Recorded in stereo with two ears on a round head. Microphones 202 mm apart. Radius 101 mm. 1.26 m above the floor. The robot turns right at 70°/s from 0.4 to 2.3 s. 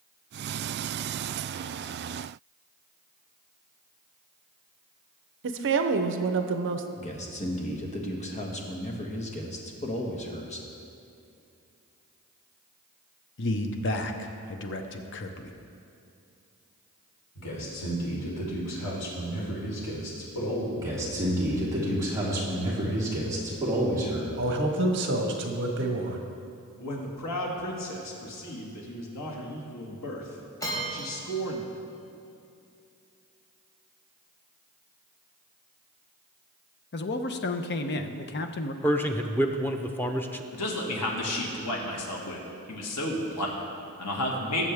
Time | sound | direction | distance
5.4 | a woman speaking | 55° right (ahead or behind) | 0.7 m
7.0 | a man speaking | 30° left (ahead or behind) | 1.5 m
13.4 | a man speaking | 55° left (ahead or behind) | 0.9 m
17.4 | a man speaking | 80° left | 4 m
20.8 | a man speaking | 15° right (ahead or behind) | 3 m
24.4 | a man speaking | 55° right (ahead or behind) | 1.5 m
26.8 | a man speaking | 85° left | 2 m
30.6 | a bell | 15° left (ahead or behind) | 4 m
36.9 | a man speaking | 50° left (ahead or behind) | 0.7 m
38.8 | a man speaking | 10° left (ahead or behind) | 0.6 m
40.5 | a man speaking | 75° left (ahead or behind) | 1.9 m